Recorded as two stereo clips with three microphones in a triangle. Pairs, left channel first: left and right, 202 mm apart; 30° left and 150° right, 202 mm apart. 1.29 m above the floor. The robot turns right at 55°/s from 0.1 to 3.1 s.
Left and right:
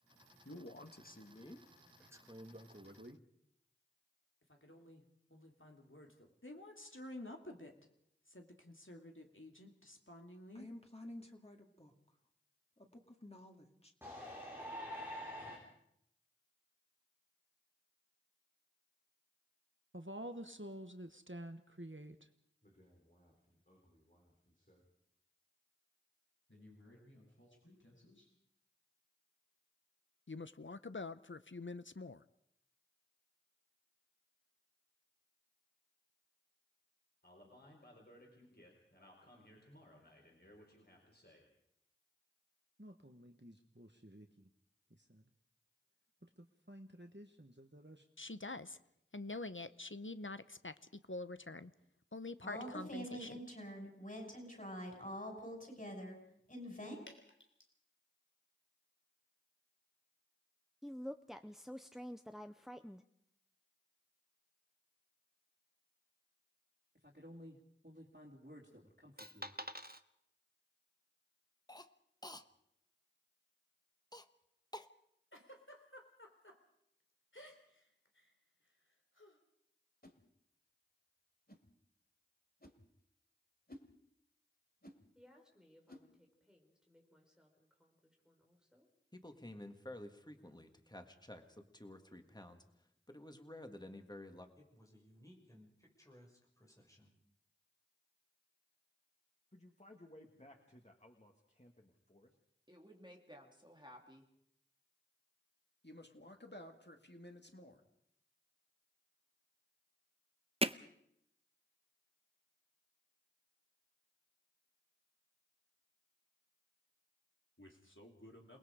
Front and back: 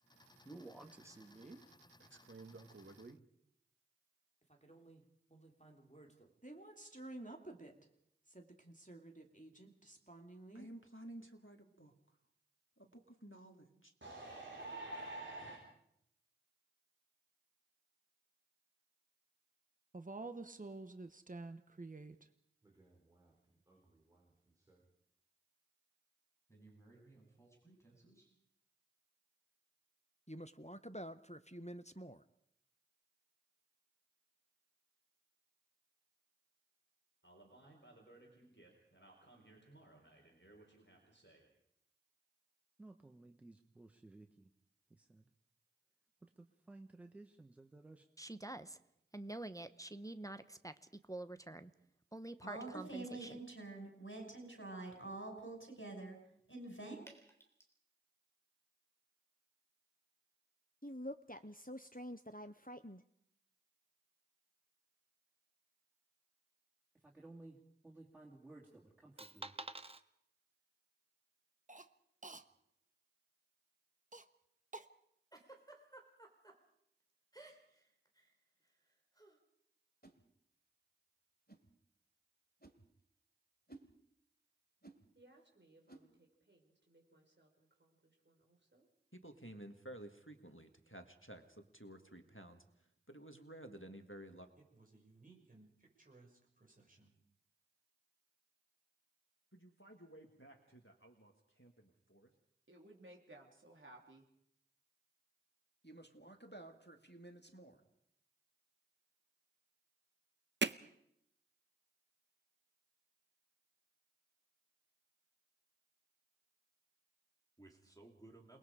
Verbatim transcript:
"You want to see me?" exclaimed Uncle Wiggily. "If I could only, only find the words, though." "They want stirring up a bit," said the conservative agent despondingly. "I am planning to write a book, a book of knowledge." "Of all the souls that stand create." Madame laughed an ugly laugh and said, "Then you married me on false pretenses?" "You must walk about for a few minutes more." "I'll abide by the verdict you give, and I'll come here tomorrow night and hear what you have to say." "Not only these Bolsheviki," he said, "but the fine traditions of the Russian." She does, and knowing it, she need not expect equal return, only part all compensation. All the family in turn went and tried, all pulled together, in vain. He looked at me so strange that I am frightened. If I could only, only find the words that would comfort you. He asked me if I would take pains to make myself an accomplished one also. People came in fairly frequently to catch checks of two or three pounds, but it was rare that any very lucky. It was a unique and picturesque procession. Could you find your way back to the outlaws' camp in the forest? It would make them so happy. You must walk about for a few minutes more. With so good a memory.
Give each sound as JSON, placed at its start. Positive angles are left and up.
{"t": 0.5, "sound": "a man speaking", "azimuth_deg": 100, "distance_m": 1.8}
{"t": 4.4, "sound": "a man speaking", "azimuth_deg": 85, "distance_m": 3.0}
{"t": 6.4, "sound": "a woman speaking", "azimuth_deg": 80, "distance_m": 2.5}
{"t": 10.6, "sound": "a woman speaking", "azimuth_deg": 30, "distance_m": 2.0}
{"t": 14.0, "sound": "a shout", "azimuth_deg": -170, "distance_m": 4.0}
{"t": 19.9, "sound": "a woman speaking", "azimuth_deg": -100, "distance_m": 1.1}
{"t": 22.6, "sound": "a man speaking", "azimuth_deg": 140, "distance_m": 5.5}
{"t": 26.5, "sound": "a man speaking", "azimuth_deg": 105, "distance_m": 8.5}
{"t": 30.3, "sound": "a man speaking", "azimuth_deg": 80, "distance_m": 0.5}
{"t": 37.2, "sound": "a man speaking", "azimuth_deg": 55, "distance_m": 4.5}
{"t": 42.8, "sound": "a man speaking", "azimuth_deg": -65, "distance_m": 1.2}
{"t": 48.2, "sound": "a woman speaking", "azimuth_deg": 100, "distance_m": 0.9}
{"t": 52.4, "sound": "a woman speaking", "azimuth_deg": 40, "distance_m": 5.5}
{"t": 57.1, "sound": "dripping", "azimuth_deg": 110, "distance_m": 3.5}
{"t": 60.8, "sound": "a woman speaking", "azimuth_deg": -5, "distance_m": 0.6}
{"t": 67.0, "sound": "a man speaking", "azimuth_deg": -70, "distance_m": 2.5}
{"t": 69.2, "sound": "a dropped coin", "azimuth_deg": -95, "distance_m": 0.9}
{"t": 71.7, "sound": "a cough", "azimuth_deg": 160, "distance_m": 1.1}
{"t": 75.3, "sound": "a giggle", "azimuth_deg": 100, "distance_m": 3.0}
{"t": 80.0, "sound": "a whoosh", "azimuth_deg": 60, "distance_m": 1.8}
{"t": 85.2, "sound": "a woman speaking", "azimuth_deg": -175, "distance_m": 4.5}
{"t": 89.1, "sound": "a man speaking", "azimuth_deg": 20, "distance_m": 1.7}
{"t": 94.6, "sound": "a man speaking", "azimuth_deg": 165, "distance_m": 6.0}
{"t": 99.5, "sound": "a man speaking", "azimuth_deg": 35, "distance_m": 1.7}
{"t": 102.7, "sound": "a woman speaking", "azimuth_deg": -160, "distance_m": 3.0}
{"t": 105.8, "sound": "a man speaking", "azimuth_deg": 60, "distance_m": 2.0}
{"t": 110.6, "sound": "hammering", "azimuth_deg": -150, "distance_m": 0.7}
{"t": 117.6, "sound": "a man speaking", "azimuth_deg": 100, "distance_m": 3.5}